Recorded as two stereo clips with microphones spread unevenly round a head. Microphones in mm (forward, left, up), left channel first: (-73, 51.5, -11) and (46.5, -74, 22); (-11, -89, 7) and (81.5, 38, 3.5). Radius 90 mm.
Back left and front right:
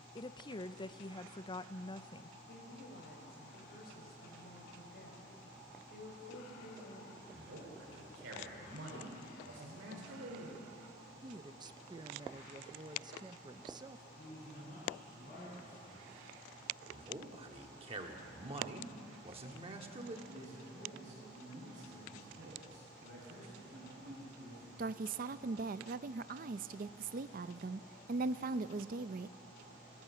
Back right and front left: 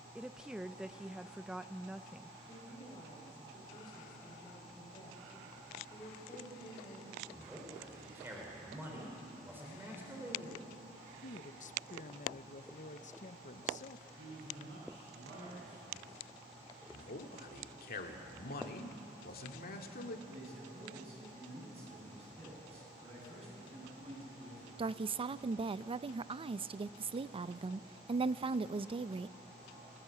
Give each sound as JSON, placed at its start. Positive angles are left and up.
{"t": 0.1, "sound": "a woman speaking", "azimuth_deg": 135, "distance_m": 0.5}
{"t": 2.5, "sound": "a woman speaking", "azimuth_deg": 165, "distance_m": 5.5}
{"t": 7.3, "sound": "a man speaking", "azimuth_deg": -20, "distance_m": 4.0}
{"t": 11.2, "sound": "a woman speaking", "azimuth_deg": -115, "distance_m": 0.8}
{"t": 14.2, "sound": "a man speaking", "azimuth_deg": 80, "distance_m": 8.5}
{"t": 16.9, "sound": "a man speaking", "azimuth_deg": -105, "distance_m": 2.0}
{"t": 20.3, "sound": "a man speaking", "azimuth_deg": 5, "distance_m": 9.5}
{"t": 24.8, "sound": "a woman speaking", "azimuth_deg": 0, "distance_m": 0.5}